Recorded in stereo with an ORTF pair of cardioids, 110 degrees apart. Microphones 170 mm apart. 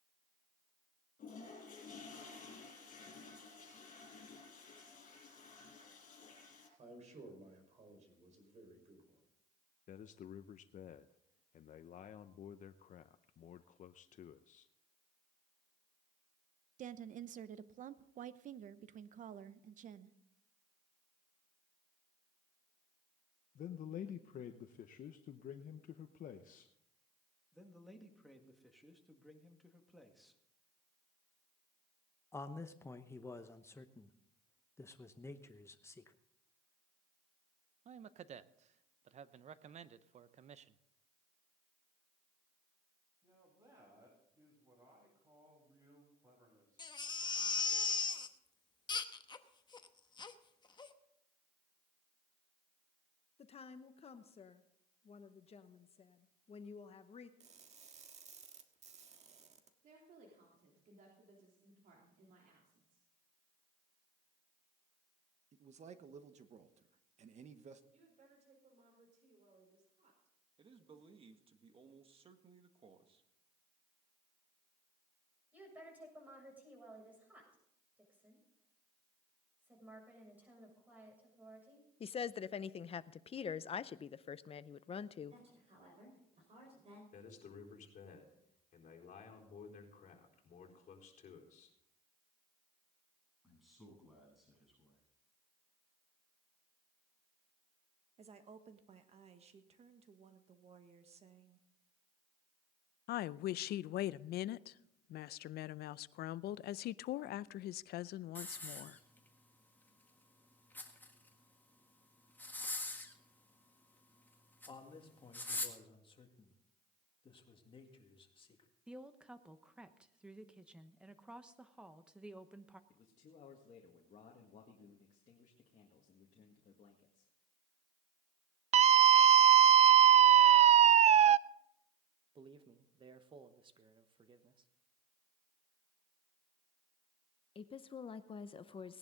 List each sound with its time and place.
1.2 s a toilet flushing: 50° left, 5.5 m
6.8 s a man speaking: 45° right, 5 m
9.9 s a man speaking: 45° left, 0.6 m
16.8 s a woman speaking: 50° right, 0.8 m
23.6 s a man speaking: 55° left, 0.8 m
27.5 s a man speaking: straight ahead, 2 m
32.3 s a man speaking: 15° left, 0.9 m
37.9 s a man speaking: 40° right, 0.8 m
43.2 s a man speaking: 20° right, 8.5 m
46.8 s a baby crying: 25° left, 1.0 m
53.4 s a woman speaking: 35° left, 0.9 m
57.4 s crushing: 40° right, 1.6 m
59.8 s a woman speaking: 55° right, 3.5 m
65.5 s a man speaking: 45° right, 1.2 m
67.9 s a woman speaking: 45° right, 4.5 m
70.6 s a man speaking: 35° right, 1.8 m
75.5 s a woman speaking: 10° right, 7 m
82.0 s a woman speaking: 35° left, 0.6 m
85.3 s a woman speaking: 40° right, 5 m
87.1 s a man speaking: 50° left, 4 m
93.4 s a man speaking: straight ahead, 8.5 m
98.2 s a woman speaking: 40° right, 1.5 m
103.1 s a woman speaking: 70° left, 0.5 m
108.3 s a hiss: 10° left, 1.7 m
114.7 s a man speaking: 30° left, 2 m
118.9 s a woman speaking: 5° right, 1.1 m
122.9 s a man speaking: 45° left, 1.9 m
128.7 s a scream: 40° right, 0.5 m
132.3 s a man speaking: 30° right, 1.2 m
137.6 s a woman speaking: 30° left, 0.6 m